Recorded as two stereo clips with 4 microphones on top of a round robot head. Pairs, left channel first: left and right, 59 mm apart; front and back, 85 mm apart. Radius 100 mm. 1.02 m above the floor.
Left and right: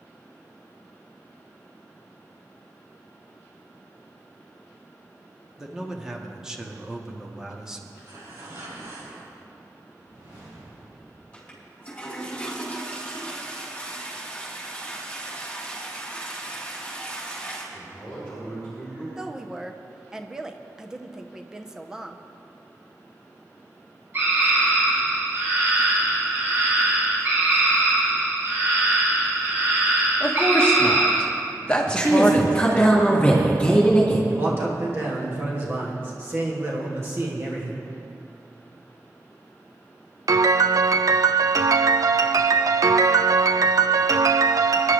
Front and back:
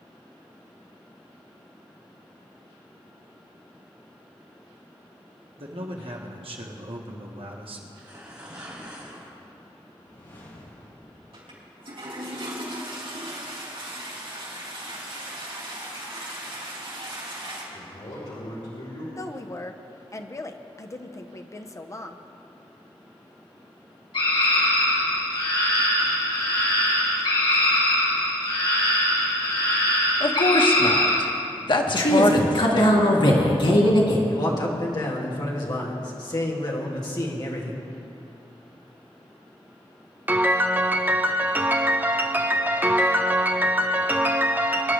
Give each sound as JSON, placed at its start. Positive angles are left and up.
{"t": 5.6, "sound": "a man speaking", "azimuth_deg": -170, "distance_m": 1.6}
{"t": 8.0, "sound": "tearing paper", "azimuth_deg": -120, "distance_m": 4.0}
{"t": 10.0, "sound": "a whoosh", "azimuth_deg": -45, "distance_m": 3.5}
{"t": 11.3, "sound": "a toilet flushing", "azimuth_deg": 165, "distance_m": 4.5}
{"t": 17.7, "sound": "a man speaking", "azimuth_deg": -5, "distance_m": 3.5}
{"t": 19.2, "sound": "a woman speaking", "azimuth_deg": -15, "distance_m": 0.9}
{"t": 24.1, "sound": "a scream", "azimuth_deg": -30, "distance_m": 3.0}
{"t": 30.2, "sound": "a woman speaking", "azimuth_deg": 20, "distance_m": 1.3}
{"t": 31.9, "sound": "a man speaking", "azimuth_deg": 20, "distance_m": 3.0}
{"t": 34.3, "sound": "a man speaking", "azimuth_deg": -40, "distance_m": 2.0}
{"t": 40.3, "sound": "a piano", "azimuth_deg": -115, "distance_m": 0.6}